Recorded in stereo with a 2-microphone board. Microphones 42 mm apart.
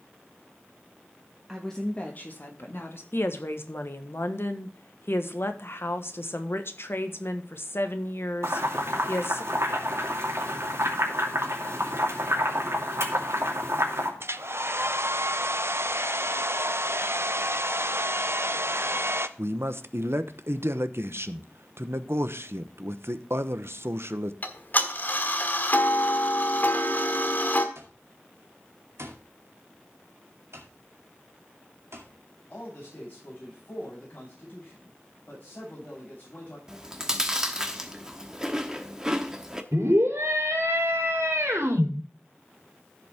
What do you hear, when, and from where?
1.5 s a woman speaking: centre (ahead or behind), 1.5 m; by 3.0 s 70° left (ahead or behind), 2 m
3.1 s a woman speaking: 60° left (ahead or behind), 1.2 m
8.4 s boiling: 75° right (ahead or behind), 2.5 m
14.2 s a hair dryer: 70° right (ahead or behind), 0.5 m
19.4 s a man speaking: 65° right (ahead or behind), 0.9 m
24.4 s ticking: 45° left (ahead or behind), 1.3 m
27.8 s an alarm clock: 75° right (ahead or behind), 2.5 m
32.5 s a man speaking: 35° left (ahead or behind), 8 m
36.7 s chewing: 15° right (ahead or behind), 1.0 m
39.7 s a scream: 85° right, 3 m